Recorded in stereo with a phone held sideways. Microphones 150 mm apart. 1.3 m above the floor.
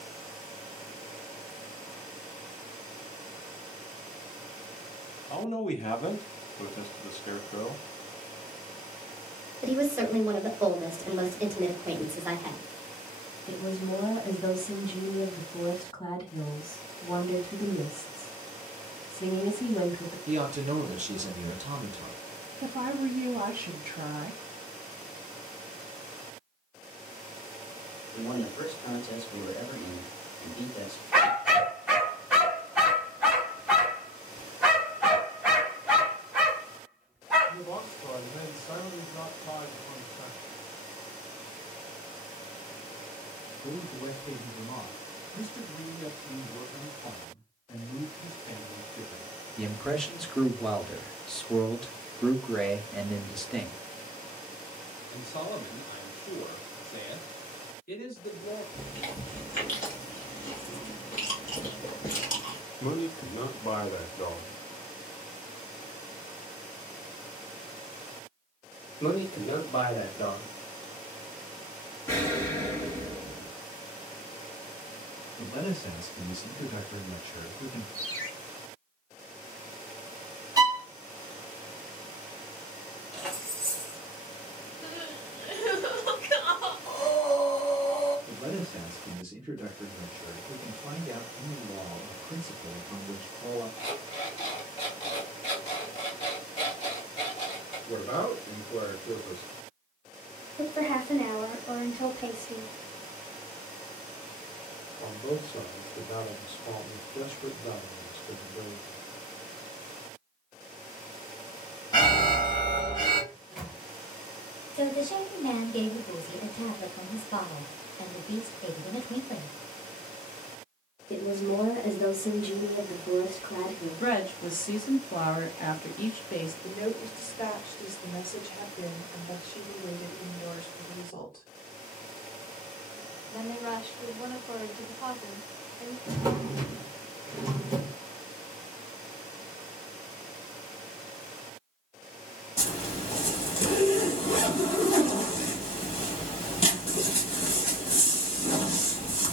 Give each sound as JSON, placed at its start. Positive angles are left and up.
{"t": 5.3, "sound": "a man speaking", "side_deg": 50, "distance_m": 0.6}
{"t": 9.6, "sound": "a woman speaking", "side_deg": -15, "distance_m": 1.0}
{"t": 13.5, "sound": "a woman speaking", "side_deg": 40, "distance_m": 1.8}
{"t": 20.3, "sound": "a man speaking", "side_deg": -50, "distance_m": 0.7}
{"t": 22.6, "sound": "a woman speaking", "side_deg": -70, "distance_m": 0.6}
{"t": 28.1, "sound": "a man speaking", "side_deg": 40, "distance_m": 1.4}
{"t": 31.1, "sound": "a dog barking", "side_deg": -5, "distance_m": 1.0}
{"t": 37.5, "sound": "a man speaking", "side_deg": 25, "distance_m": 0.9}
{"t": 43.6, "sound": "a man speaking", "side_deg": 40, "distance_m": 1.8}
{"t": 49.6, "sound": "a man speaking", "side_deg": 5, "distance_m": 0.6}
{"t": 55.1, "sound": "a man speaking", "side_deg": 85, "distance_m": 1.0}
{"t": 58.7, "sound": "chewing", "side_deg": 60, "distance_m": 1.4}
{"t": 62.8, "sound": "a man speaking", "side_deg": 40, "distance_m": 0.6}
{"t": 69.0, "sound": "a man speaking", "side_deg": 35, "distance_m": 1.3}
{"t": 72.1, "sound": "an explosion", "side_deg": 20, "distance_m": 1.7}
{"t": 75.4, "sound": "a man speaking", "side_deg": 40, "distance_m": 1.7}
{"t": 78.0, "sound": "a ringtone", "side_deg": 35, "distance_m": 1.5}
{"t": 80.6, "sound": "a violin", "side_deg": -25, "distance_m": 0.5}
{"t": 83.1, "sound": "keys jangling", "side_deg": 5, "distance_m": 1.3}
{"t": 84.8, "sound": "crying", "side_deg": 20, "distance_m": 1.2}
{"t": 86.8, "sound": "breathing", "side_deg": 25, "distance_m": 1.2}
{"t": 88.3, "sound": "a man speaking", "side_deg": -15, "distance_m": 0.8}
{"t": 93.8, "sound": "an alarm clock", "side_deg": 40, "distance_m": 1.7}
{"t": 97.9, "sound": "a man speaking", "side_deg": 35, "distance_m": 1.3}
{"t": 100.6, "sound": "a woman speaking", "side_deg": 30, "distance_m": 1.5}
{"t": 105.0, "sound": "a man speaking", "side_deg": 35, "distance_m": 1.3}
{"t": 111.9, "sound": "an alarm", "side_deg": 30, "distance_m": 1.2}
{"t": 113.3, "sound": "a microwave", "side_deg": 0, "distance_m": 1.0}
{"t": 114.7, "sound": "a woman speaking", "side_deg": 60, "distance_m": 1.3}
{"t": 121.1, "sound": "a woman speaking", "side_deg": 70, "distance_m": 1.0}
{"t": 124.0, "sound": "a woman speaking", "side_deg": 65, "distance_m": 0.6}
{"t": 126.6, "sound": "a woman speaking", "side_deg": 75, "distance_m": 1.1}
{"t": 133.3, "sound": "a woman speaking", "side_deg": -5, "distance_m": 1.1}
{"t": 136.1, "sound": "a drawer", "side_deg": -25, "distance_m": 0.6}
{"t": 142.6, "sound": "a zipper", "side_deg": 45, "distance_m": 0.9}